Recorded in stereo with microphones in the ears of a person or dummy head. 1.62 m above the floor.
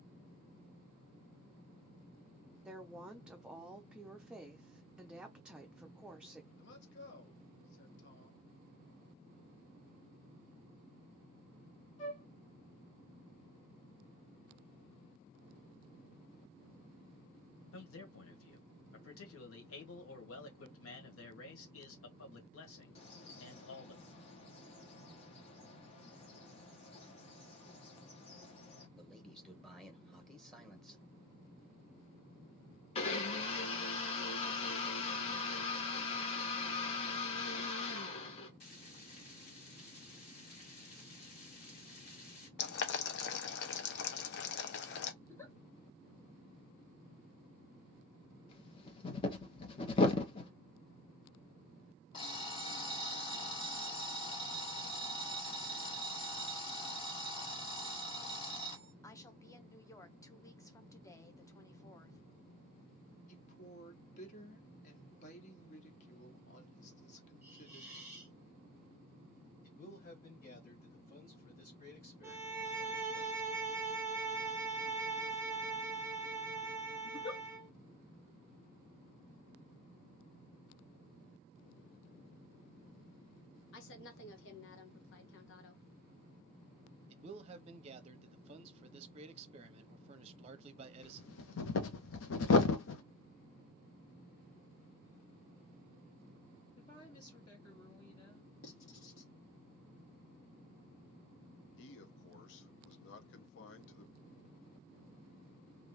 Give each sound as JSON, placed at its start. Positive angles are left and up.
{"t": 2.6, "sound": "a woman speaking", "side_deg": -5, "distance_m": 0.5}
{"t": 6.6, "sound": "a man speaking", "side_deg": 65, "distance_m": 1.6}
{"t": 12.0, "sound": "a flute", "side_deg": 35, "distance_m": 1.3}
{"t": 17.7, "sound": "a man speaking", "side_deg": 80, "distance_m": 1.5}
{"t": 22.9, "sound": "a bird", "side_deg": 35, "distance_m": 0.9}
{"t": 29.0, "sound": "a man speaking", "side_deg": 5, "distance_m": 1.5}
{"t": 33.0, "sound": "a blender", "side_deg": 35, "distance_m": 1.2}
{"t": 38.6, "sound": "frying", "side_deg": 50, "distance_m": 2.0}
{"t": 42.6, "sound": "boiling", "side_deg": 65, "distance_m": 0.7}
{"t": 45.2, "sound": "a giggle", "side_deg": 15, "distance_m": 1.0}
{"t": 48.5, "sound": "breathing", "side_deg": 30, "distance_m": 1.0}
{"t": 52.1, "sound": "an alarm clock", "side_deg": 30, "distance_m": 1.9}
{"t": 59.0, "sound": "a woman speaking", "side_deg": 15, "distance_m": 0.7}
{"t": 63.3, "sound": "a woman speaking", "side_deg": 45, "distance_m": 1.6}
{"t": 67.4, "sound": "a hiss", "side_deg": -15, "distance_m": 1.4}
{"t": 69.6, "sound": "a man speaking", "side_deg": 50, "distance_m": 1.9}
{"t": 72.2, "sound": "a violin", "side_deg": -10, "distance_m": 0.6}
{"t": 77.0, "sound": "a giggle", "side_deg": 60, "distance_m": 1.6}
{"t": 83.7, "sound": "a woman speaking", "side_deg": 70, "distance_m": 1.3}
{"t": 87.1, "sound": "a man speaking", "side_deg": -35, "distance_m": 0.7}
{"t": 91.0, "sound": "breathing", "side_deg": 75, "distance_m": 0.9}
{"t": 96.8, "sound": "a woman speaking", "side_deg": 25, "distance_m": 1.2}
{"t": 98.6, "sound": "writing", "side_deg": 70, "distance_m": 1.3}
{"t": 101.8, "sound": "a man speaking", "side_deg": 65, "distance_m": 0.8}